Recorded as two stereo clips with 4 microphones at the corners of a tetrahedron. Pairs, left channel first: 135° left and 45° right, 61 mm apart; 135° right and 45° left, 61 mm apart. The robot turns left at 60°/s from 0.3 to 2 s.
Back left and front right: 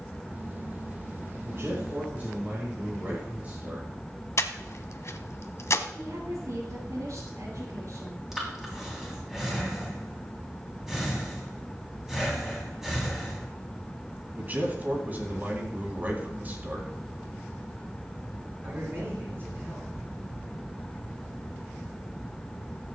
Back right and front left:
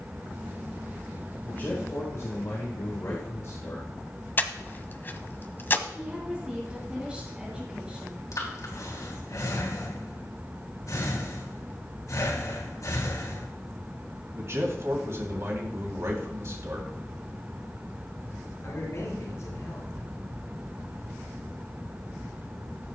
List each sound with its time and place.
1.4 s a man speaking: 70° right, 3 m; by 3.9 s 105° right, 3 m
4.4 s breathing: 170° left, 0.9 m
6.0 s a woman speaking: 30° right, 3.5 m
8.3 s breathing: 130° right, 3 m
14.4 s a man speaking: 10° left, 3 m
18.6 s a man speaking: 95° right, 5.5 m